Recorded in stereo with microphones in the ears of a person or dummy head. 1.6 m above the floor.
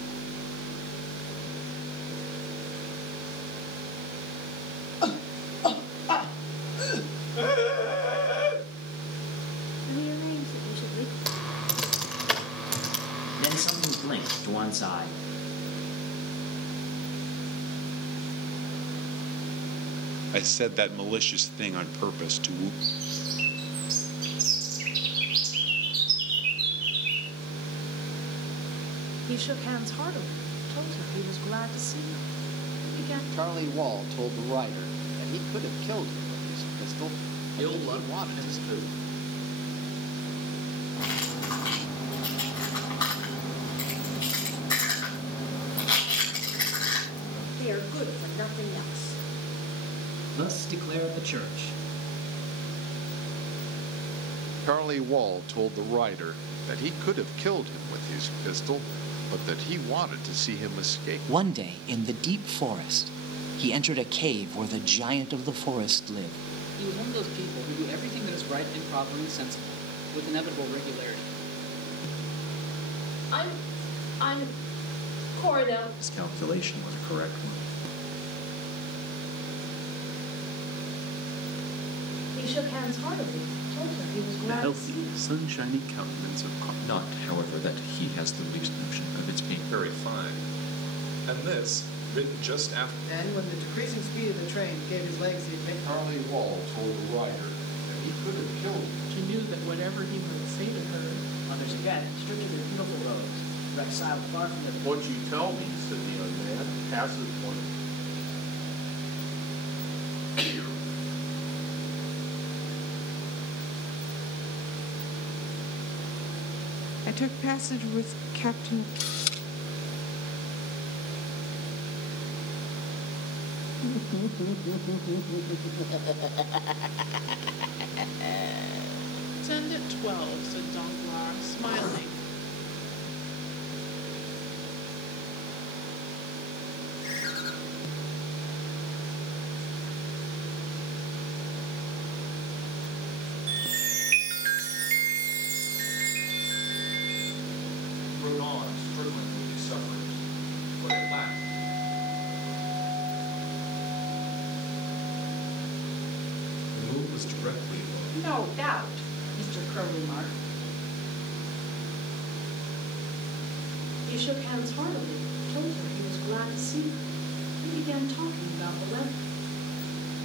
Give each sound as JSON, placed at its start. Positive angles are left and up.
{"t": 5.0, "sound": "a shout", "side_deg": 30, "distance_m": 2.0}
{"t": 7.4, "sound": "a scream", "side_deg": 25, "distance_m": 5.5}
{"t": 9.9, "sound": "a woman speaking", "side_deg": 75, "distance_m": 1.0}
{"t": 11.3, "sound": "typing on a keyboard", "side_deg": 10, "distance_m": 2.0}
{"t": 13.4, "sound": "a man speaking", "side_deg": 75, "distance_m": 2.0}
{"t": 20.3, "sound": "a man speaking", "side_deg": -50, "distance_m": 0.6}
{"t": 22.8, "sound": "a bird", "side_deg": -40, "distance_m": 2.5}
{"t": 29.3, "sound": "a woman speaking", "side_deg": -75, "distance_m": 1.6}
{"t": 33.3, "sound": "a man speaking", "side_deg": -30, "distance_m": 1.1}
{"t": 37.6, "sound": "a man speaking", "side_deg": -80, "distance_m": 2.0}
{"t": 41.0, "sound": "cutlery clinking", "side_deg": 25, "distance_m": 5.5}
{"t": 47.6, "sound": "a woman speaking", "side_deg": 55, "distance_m": 3.5}
{"t": 50.3, "sound": "a man speaking", "side_deg": -70, "distance_m": 3.0}
{"t": 54.7, "sound": "a man speaking", "side_deg": -70, "distance_m": 0.6}
{"t": 61.3, "sound": "a man speaking", "side_deg": -30, "distance_m": 0.6}
{"t": 66.8, "sound": "a man speaking", "side_deg": -50, "distance_m": 1.5}
{"t": 73.3, "sound": "a woman speaking", "side_deg": 60, "distance_m": 7.0}
{"t": 76.0, "sound": "a man speaking", "side_deg": 85, "distance_m": 1.7}
{"t": 82.4, "sound": "a woman speaking", "side_deg": 10, "distance_m": 8.0}
{"t": 84.5, "sound": "a man speaking", "side_deg": -75, "distance_m": 1.1}
{"t": 86.8, "sound": "a man speaking", "side_deg": 70, "distance_m": 1.6}
{"t": 89.7, "sound": "a man speaking", "side_deg": -80, "distance_m": 3.0}
{"t": 93.1, "sound": "a man speaking", "side_deg": 70, "distance_m": 2.0}
{"t": 95.8, "sound": "a man speaking", "side_deg": -30, "distance_m": 8.5}
{"t": 99.1, "sound": "a woman speaking", "side_deg": -70, "distance_m": 2.5}
{"t": 101.5, "sound": "a man speaking", "side_deg": 80, "distance_m": 3.0}
{"t": 104.8, "sound": "a man speaking", "side_deg": -10, "distance_m": 3.0}
{"t": 110.4, "sound": "whispering", "side_deg": 10, "distance_m": 8.0}
{"t": 117.1, "sound": "a woman speaking", "side_deg": 65, "distance_m": 0.6}
{"t": 119.0, "sound": "a camera shutter", "side_deg": 80, "distance_m": 5.0}
{"t": 123.8, "sound": "laughter", "side_deg": 60, "distance_m": 1.1}
{"t": 129.4, "sound": "a woman speaking", "side_deg": 45, "distance_m": 1.3}
{"t": 131.6, "sound": "writing", "side_deg": 60, "distance_m": 1.5}
{"t": 137.0, "sound": "a ringtone", "side_deg": 55, "distance_m": 7.5}
{"t": 143.5, "sound": "a chime", "side_deg": -35, "distance_m": 1.5}
{"t": 148.1, "sound": "a man speaking", "side_deg": 40, "distance_m": 9.0}
{"t": 150.9, "sound": "a clink", "side_deg": -45, "distance_m": 3.0}
{"t": 156.7, "sound": "a man speaking", "side_deg": 75, "distance_m": 4.5}
{"t": 158.1, "sound": "a woman speaking", "side_deg": 5, "distance_m": 5.5}
{"t": 164.1, "sound": "a woman speaking", "side_deg": -45, "distance_m": 5.5}